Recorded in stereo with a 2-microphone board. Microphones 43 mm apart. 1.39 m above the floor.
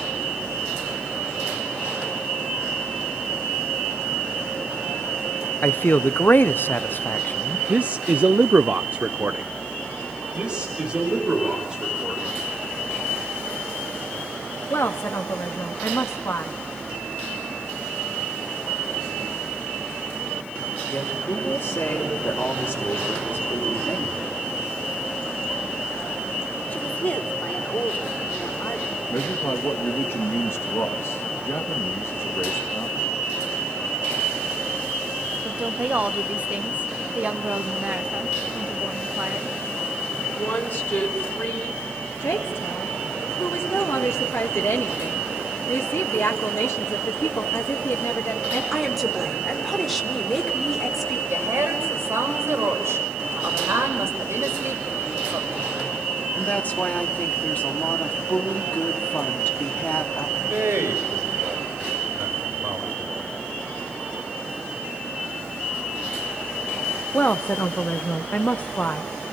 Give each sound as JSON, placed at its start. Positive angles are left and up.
{"t": 5.6, "sound": "a man speaking", "side_deg": 50, "distance_m": 0.6}
{"t": 7.7, "sound": "a man speaking", "side_deg": -40, "distance_m": 0.6}
{"t": 10.3, "sound": "a man speaking", "side_deg": -20, "distance_m": 5.0}
{"t": 14.7, "sound": "a woman speaking", "side_deg": 90, "distance_m": 2.0}
{"t": 20.9, "sound": "a woman speaking", "side_deg": 50, "distance_m": 5.0}
{"t": 26.7, "sound": "a woman speaking", "side_deg": 40, "distance_m": 3.5}
{"t": 29.1, "sound": "a man speaking", "side_deg": 65, "distance_m": 2.0}
{"t": 35.5, "sound": "a woman speaking", "side_deg": -30, "distance_m": 1.2}
{"t": 40.3, "sound": "a woman speaking", "side_deg": 45, "distance_m": 5.5}
{"t": 42.2, "sound": "a woman speaking", "side_deg": 85, "distance_m": 3.0}
{"t": 48.7, "sound": "a woman speaking", "side_deg": 5, "distance_m": 4.0}
{"t": 51.3, "sound": "a woman speaking", "side_deg": -75, "distance_m": 6.5}
{"t": 56.4, "sound": "a woman speaking", "side_deg": 40, "distance_m": 2.5}
{"t": 60.4, "sound": "a man speaking", "side_deg": -85, "distance_m": 5.5}
{"t": 67.1, "sound": "a woman speaking", "side_deg": 35, "distance_m": 0.6}